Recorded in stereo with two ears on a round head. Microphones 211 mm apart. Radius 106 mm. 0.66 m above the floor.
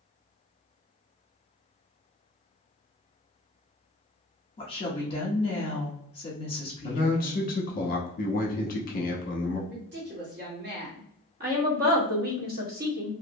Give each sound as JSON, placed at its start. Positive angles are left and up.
{"t": 4.6, "sound": "a woman speaking", "side_deg": 25, "distance_m": 1.2}
{"t": 6.8, "sound": "a man speaking", "side_deg": 40, "distance_m": 0.8}
{"t": 9.7, "sound": "a woman speaking", "side_deg": -50, "distance_m": 1.7}
{"t": 11.4, "sound": "a woman speaking", "side_deg": -40, "distance_m": 1.1}